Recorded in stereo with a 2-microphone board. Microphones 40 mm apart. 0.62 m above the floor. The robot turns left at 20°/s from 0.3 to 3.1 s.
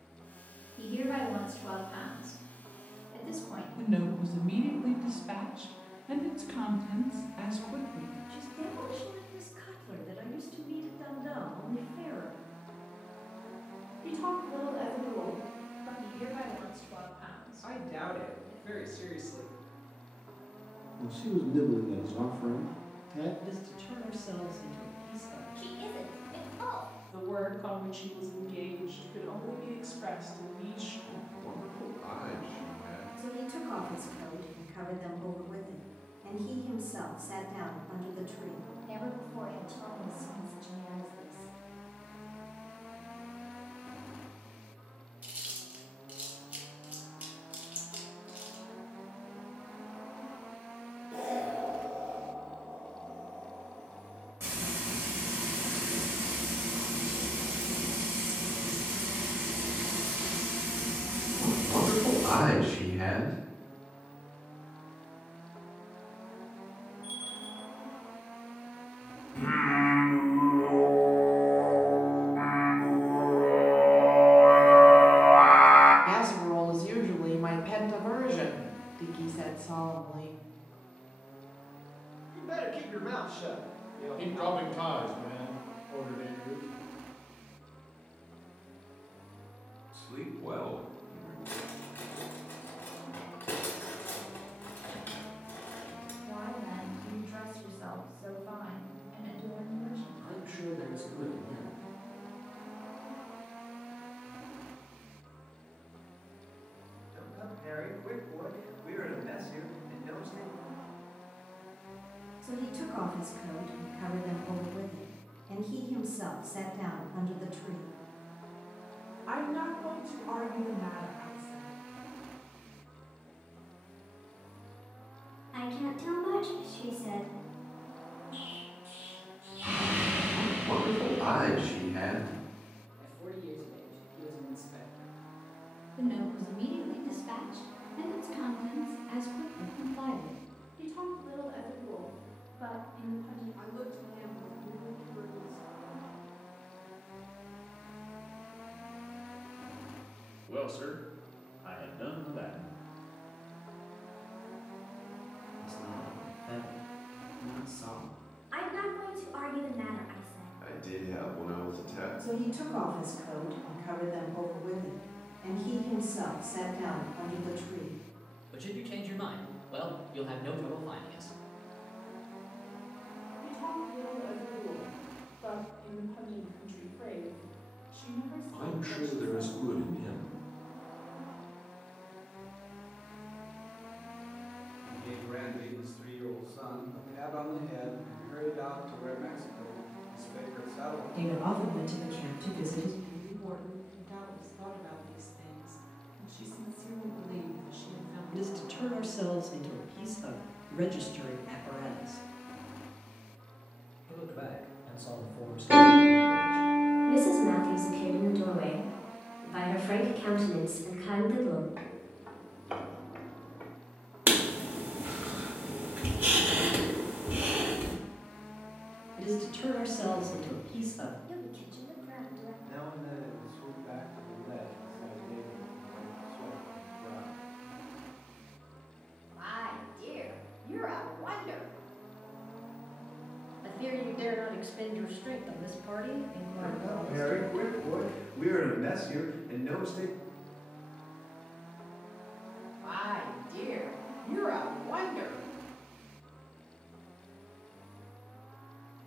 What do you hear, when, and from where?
0.8 s a woman speaking: 85° left, 1.1 m; by 3.7 s 35° left, 1.1 m
3.8 s a woman speaking: 20° right (ahead or behind), 0.6 m
8.3 s a woman speaking: 25° right (ahead or behind), 1.0 m
14.0 s a woman speaking: 45° right (ahead or behind), 1.2 m
16.0 s a woman speaking: 10° left (ahead or behind), 0.9 m
17.6 s a woman speaking: 15° left (ahead or behind), 0.9 m
21.0 s a man speaking: 10° right (ahead or behind), 0.8 m
23.4 s a man speaking: 5° left (ahead or behind), 0.7 m
25.6 s a woman speaking: 40° left (ahead or behind), 0.8 m
27.1 s a woman speaking: centre (ahead or behind), 1.0 m
31.1 s a man speaking: 35° left (ahead or behind), 0.7 m
33.2 s a woman speaking: 50° right (ahead or behind), 1.0 m
38.8 s a woman speaking: 20° right (ahead or behind), 1.1 m
45.2 s chewing: 40° right (ahead or behind), 0.7 m
51.1 s an explosion: 35° right (ahead or behind), 1.5 m
54.4 s frying: 80° right, 1.2 m
61.4 s a man speaking: 10° right (ahead or behind), 1.3 m
67.0 s a bell: 65° right (ahead or behind), 0.9 m
69.3 s singing: 35° left (ahead or behind), 0.5 m
76.0 s a woman speaking: 25° left (ahead or behind), 0.6 m
82.3 s a man speaking: 10° left (ahead or behind), 0.7 m
84.2 s a man speaking: 15° left (ahead or behind), 0.7 m
89.9 s a man speaking: 45° right (ahead or behind), 1.0 m
91.5 s a drawer: 60° left (ahead or behind), 0.7 m
96.2 s a woman speaking: 30° right (ahead or behind), 1.3 m
100.2 s a man speaking: 45° right (ahead or behind), 1.8 m
107.1 s a man speaking: 50° right (ahead or behind), 2.0 m
112.4 s a woman speaking: 25° right (ahead or behind), 1.0 m
119.3 s a woman speaking: 40° right (ahead or behind), 1.7 m
125.5 s a woman speaking: 5° left (ahead or behind), 1.6 m
128.3 s an explosion: 55° right (ahead or behind), 1.9 m
130.3 s a man speaking: 30° right (ahead or behind), 1.1 m
133.0 s a man speaking: 65° right (ahead or behind), 1.6 m
136.0 s a woman speaking: 30° right (ahead or behind), 0.8 m
140.8 s a woman speaking: 45° right (ahead or behind), 1.2 m
143.6 s a woman speaking: 35° right (ahead or behind), 1.4 m
150.5 s a man speaking: 5° left (ahead or behind), 0.6 m
155.6 s a man speaking: 10° left (ahead or behind), 1.3 m
158.5 s a woman speaking: 45° right (ahead or behind), 1.5 m
160.6 s a man speaking: 35° left (ahead or behind), 0.7 m
162.2 s a woman speaking: 50° right (ahead or behind), 1.9 m
168.5 s a man speaking: 5° left (ahead or behind), 0.7 m
173.4 s a woman speaking: 45° left (ahead or behind), 0.8 m
178.5 s a man speaking: 30° left (ahead or behind), 0.7 m
184.8 s a man speaking: 10° right (ahead or behind), 0.7 m
191.1 s a woman speaking: 50° right (ahead or behind), 1.8 m
193.0 s a woman speaking: 65° right (ahead or behind), 1.7 m
198.3 s a man speaking: centre (ahead or behind), 0.7 m
204.1 s a man speaking: 45° left (ahead or behind), 0.8 m
205.7 s a piano: 50° right (ahead or behind), 1.5 m
207.1 s a woman speaking: 15° left (ahead or behind), 1.1 m
211.8 s footsteps: 55° right (ahead or behind), 1.0 m; by 213.7 s 45° left (ahead or behind), 0.8 m
214.3 s writing: 50° right (ahead or behind), 0.6 m
219.2 s a man speaking: 20° left (ahead or behind), 0.9 m
221.3 s a woman speaking: 40° right (ahead or behind), 0.7 m
222.6 s a man speaking: 45° right (ahead or behind), 1.3 m
229.4 s a woman speaking: 40° right (ahead or behind), 1.0 m
233.6 s a woman speaking: 40° right (ahead or behind), 0.6 m
236.6 s a man speaking: 5° left (ahead or behind), 1.1 m
242.8 s a woman speaking: 50° right (ahead or behind), 0.9 m